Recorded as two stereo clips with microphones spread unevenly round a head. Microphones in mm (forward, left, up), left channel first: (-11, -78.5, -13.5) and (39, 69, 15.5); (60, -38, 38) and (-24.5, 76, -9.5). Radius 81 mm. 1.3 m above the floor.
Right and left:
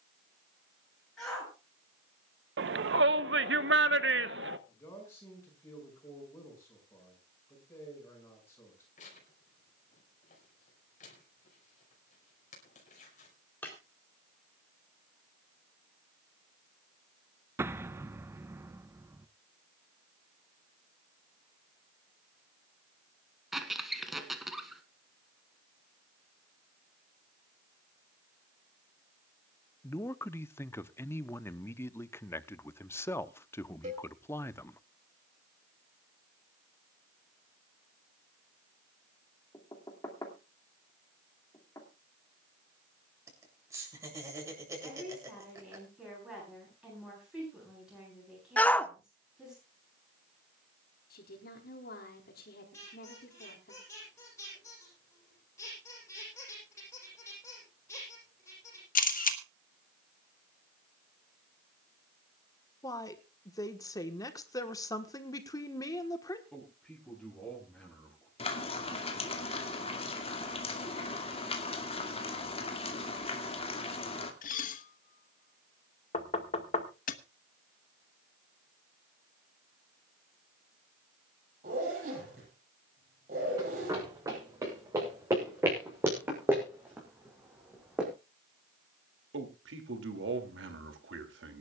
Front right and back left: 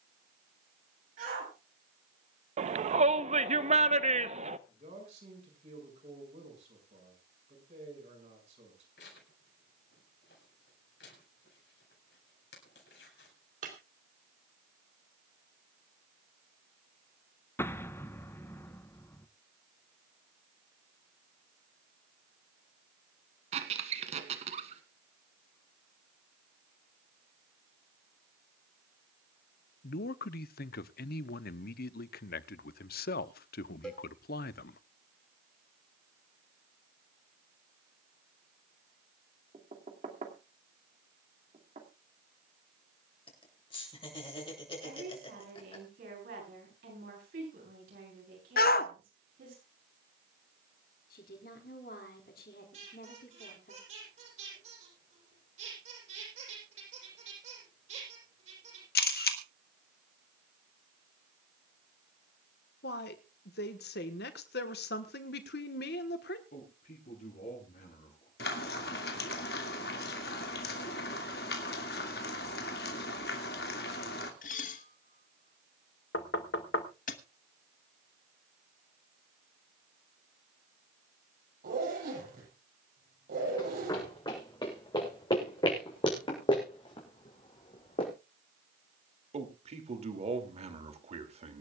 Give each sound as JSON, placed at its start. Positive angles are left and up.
{"t": 1.2, "sound": "a shout", "azimuth_deg": 165, "distance_m": 9.0}
{"t": 2.6, "sound": "a shout", "azimuth_deg": 85, "distance_m": 0.8}
{"t": 4.7, "sound": "a man speaking", "azimuth_deg": 175, "distance_m": 6.5}
{"t": 9.0, "sound": "tearing paper", "azimuth_deg": -70, "distance_m": 5.5}
{"t": 13.6, "sound": "breaking glass", "azimuth_deg": 170, "distance_m": 3.5}
{"t": 17.6, "sound": "an explosion", "azimuth_deg": 5, "distance_m": 0.6}
{"t": 23.5, "sound": "a squeak", "azimuth_deg": 125, "distance_m": 1.3}
{"t": 29.8, "sound": "a man speaking", "azimuth_deg": -45, "distance_m": 0.7}
{"t": 33.8, "sound": "a cowbell", "azimuth_deg": 30, "distance_m": 4.0}
{"t": 39.5, "sound": "knocking", "azimuth_deg": 180, "distance_m": 2.5}
{"t": 43.3, "sound": "laughter", "azimuth_deg": 0, "distance_m": 7.5}
{"t": 44.8, "sound": "a woman speaking", "azimuth_deg": 155, "distance_m": 9.5}
{"t": 48.6, "sound": "a shout", "azimuth_deg": -35, "distance_m": 1.1}
{"t": 51.1, "sound": "a woman speaking", "azimuth_deg": -90, "distance_m": 4.0}
{"t": 52.7, "sound": "a squeak", "azimuth_deg": 175, "distance_m": 7.5}
{"t": 59.0, "sound": "a camera shutter", "azimuth_deg": -75, "distance_m": 1.3}
{"t": 62.8, "sound": "a woman speaking", "azimuth_deg": -45, "distance_m": 1.3}
{"t": 66.5, "sound": "a man speaking", "azimuth_deg": -20, "distance_m": 6.0}
{"t": 68.4, "sound": "frying", "azimuth_deg": -55, "distance_m": 2.0}
{"t": 74.4, "sound": "dishes clattering", "azimuth_deg": -70, "distance_m": 1.0}
{"t": 76.1, "sound": "knocking", "azimuth_deg": -60, "distance_m": 1.7}
{"t": 81.6, "sound": "a zipper", "azimuth_deg": 110, "distance_m": 9.0}
{"t": 83.6, "sound": "running footsteps", "azimuth_deg": 5, "distance_m": 8.0}
{"t": 89.3, "sound": "a man speaking", "azimuth_deg": 85, "distance_m": 2.5}